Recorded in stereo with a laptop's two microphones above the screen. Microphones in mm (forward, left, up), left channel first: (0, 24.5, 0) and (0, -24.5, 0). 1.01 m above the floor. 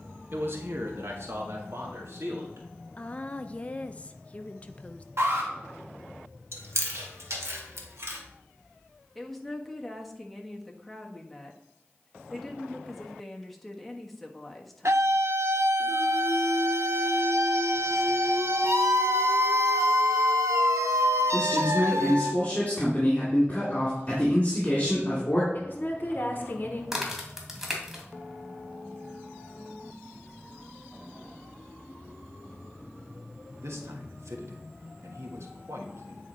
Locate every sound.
0.3 s a man speaking: 45° right (ahead or behind), 1.0 m; by 2.7 s 65° right (ahead or behind), 2.5 m
3.0 s a woman speaking: 30° left (ahead or behind), 0.6 m
5.2 s an alarm: 65° right (ahead or behind), 2.5 m
6.5 s chewing: 65° right (ahead or behind), 1.4 m
9.2 s a woman speaking: 5° left (ahead or behind), 1.5 m
14.8 s a scream: 75° right (ahead or behind), 1.0 m
21.3 s a man speaking: 30° left (ahead or behind), 3 m
25.5 s a woman speaking: 40° left (ahead or behind), 0.9 m
26.9 s a crack: 5° right (ahead or behind), 2.5 m
33.6 s a man speaking: 70° right (ahead or behind), 1.4 m